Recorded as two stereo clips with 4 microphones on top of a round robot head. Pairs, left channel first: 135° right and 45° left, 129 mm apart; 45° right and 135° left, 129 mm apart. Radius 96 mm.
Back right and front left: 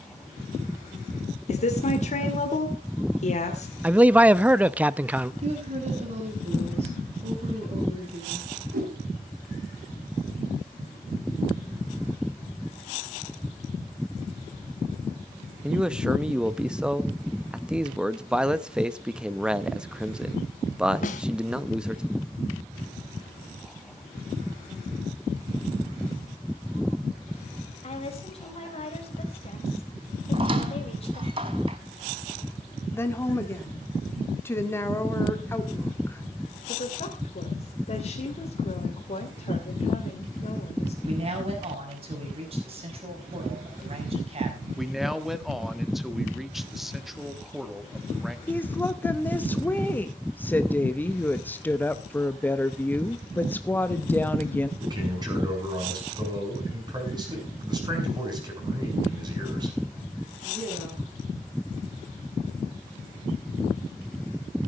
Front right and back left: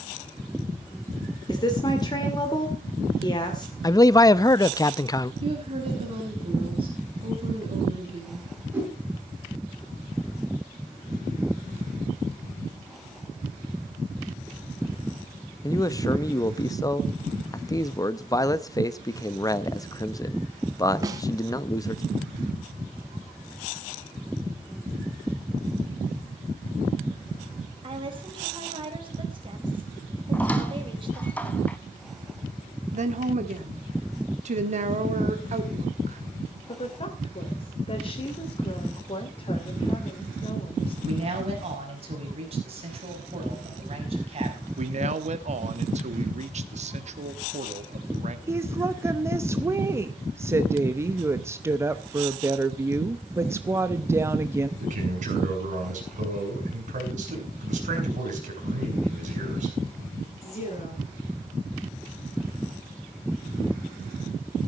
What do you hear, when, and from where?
1.5 s a woman speaking: 105° right, 2 m
3.8 s a man speaking: 20° right, 0.5 m
5.4 s a woman speaking: 85° left, 6 m
8.7 s a whoosh: 55° left, 6 m
15.6 s a man speaking: 30° right, 0.9 m
21.0 s a snare drum: 165° right, 0.9 m
27.8 s a woman speaking: 175° right, 4.5 m
30.3 s a squeak: 25° left, 0.6 m
32.9 s a woman speaking: 155° left, 1.7 m
36.7 s a woman speaking: 95° right, 3 m
41.0 s a man speaking: 90° left, 5.5 m
44.8 s a man speaking: 135° left, 1.6 m
48.5 s a woman speaking: 170° left, 0.9 m
54.8 s a man speaking: 105° left, 6.5 m
60.4 s a woman speaking: 10° right, 8.5 m